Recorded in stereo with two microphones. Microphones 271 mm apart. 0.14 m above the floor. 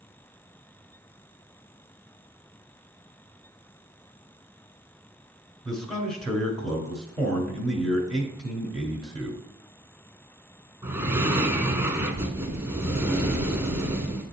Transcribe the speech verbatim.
The Scottish Terrier Club was formed in the year eighteen eighty-two.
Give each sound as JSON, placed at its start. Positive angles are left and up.
{"t": 5.7, "sound": "a man speaking", "side_deg": 0, "distance_m": 1.4}
{"t": 10.8, "sound": "breathing", "side_deg": -10, "distance_m": 0.9}